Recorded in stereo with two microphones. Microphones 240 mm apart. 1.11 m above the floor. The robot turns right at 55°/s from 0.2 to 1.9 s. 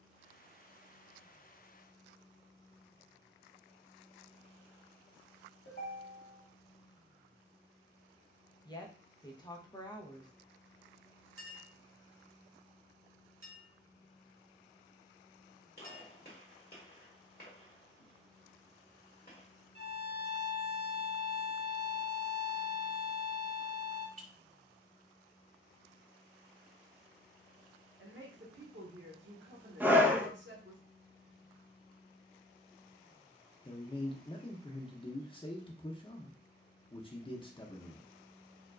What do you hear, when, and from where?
5.7 s a ringtone: 55° left (ahead or behind), 1.6 m
8.7 s a woman speaking: 20° left (ahead or behind), 0.7 m
11.4 s a clink: 65° right (ahead or behind), 1.0 m
15.8 s a gunshot: 40° left (ahead or behind), 1.6 m
19.8 s a violin: 75° right (ahead or behind), 0.6 m
24.2 s a clink: 85° right, 1.8 m
28.0 s a woman speaking: 55° right (ahead or behind), 0.9 m
29.8 s a scream: 10° right (ahead or behind), 0.7 m
33.6 s a man speaking: 25° left (ahead or behind), 0.6 m